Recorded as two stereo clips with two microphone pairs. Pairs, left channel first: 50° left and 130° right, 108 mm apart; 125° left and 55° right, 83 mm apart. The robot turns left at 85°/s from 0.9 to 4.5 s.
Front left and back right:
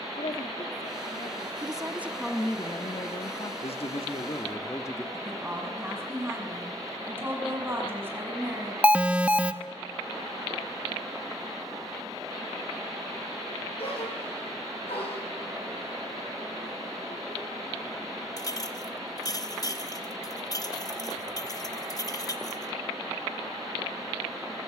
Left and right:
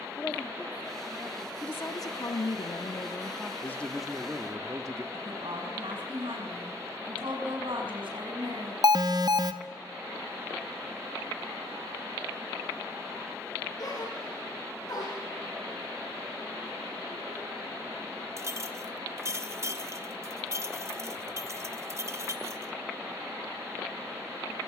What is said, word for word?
He decided to call a meeting at a neighboring campus. His divisional wing would hold together. And all the past behind him, I told Billy Rogers I would marry.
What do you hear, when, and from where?
0.1 s a woman speaking: 50° left, 1.2 m; by 1.5 s straight ahead, 1.2 m
1.6 s a woman speaking: 165° right, 1.0 m; by 3.5 s 30° left, 1.0 m
3.6 s a man speaking: 65° left, 1.2 m; by 5.0 s 10° right, 1.2 m
5.1 s a woman speaking: 60° right, 6 m
8.8 s an alarm: 55° right, 0.9 m
13.8 s a gasp: 80° left, 10 m
18.4 s a clink: 5° right, 1.2 m